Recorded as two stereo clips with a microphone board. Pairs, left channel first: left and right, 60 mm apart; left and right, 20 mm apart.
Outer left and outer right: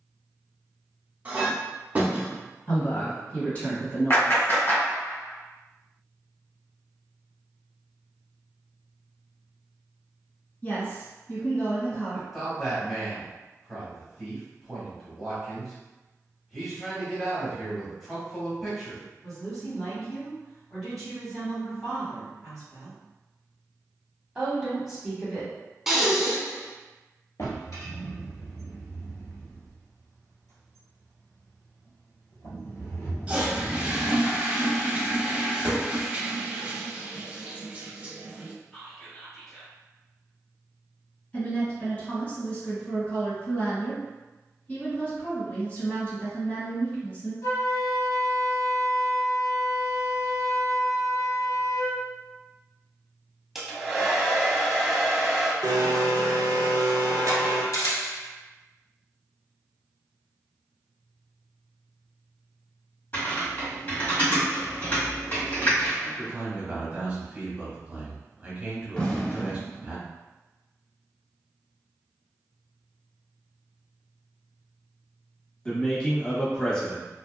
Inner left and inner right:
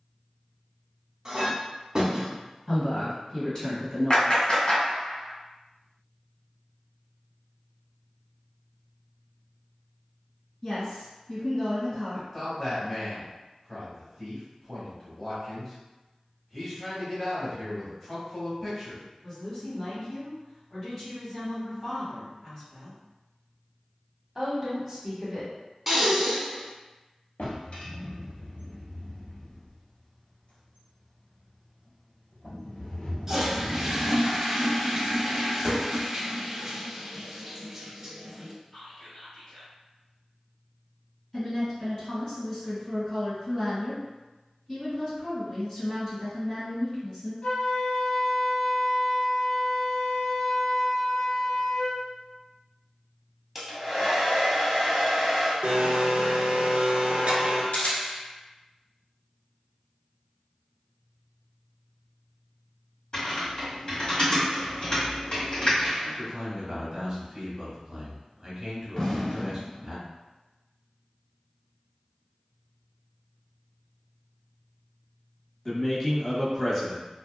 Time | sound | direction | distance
1.2 | a clink | 25° right (ahead or behind) | 0.8 m
2.7 | a woman speaking | 30° left (ahead or behind) | 1.9 m
4.1 | a clap | 45° left (ahead or behind) | 1.5 m
10.6 | a woman speaking | 30° left (ahead or behind) | 2.0 m
12.3 | a man speaking | 5° left (ahead or behind) | 1.2 m
19.2 | a woman speaking | centre (ahead or behind) | 1.7 m
24.4 | a woman speaking | 5° right (ahead or behind) | 1.1 m
25.9 | breathing | 5° right (ahead or behind) | 0.7 m
27.4 | a drawer | 75° left (ahead or behind) | 1.1 m
33.3 | a toilet flushing | 25° right (ahead or behind) | 0.5 m
38.7 | whispering | 10° left (ahead or behind) | 1.0 m
41.3 | a woman speaking | 30° left (ahead or behind) | 1.9 m
47.4 | a flute | 70° left (ahead or behind) | 0.7 m
53.5 | a hair dryer | 5° right (ahead or behind) | 0.6 m
55.6 | a blender | 85° right | 0.6 m
57.7 | a camera shutter | 75° left (ahead or behind) | 1.0 m
63.1 | typing on a keyboard | 35° left (ahead or behind) | 1.7 m
66.0 | a man speaking | 25° right (ahead or behind) | 1.0 m
69.0 | an explosion | 20° left (ahead or behind) | 0.7 m
75.7 | a man speaking | 15° left (ahead or behind) | 1.0 m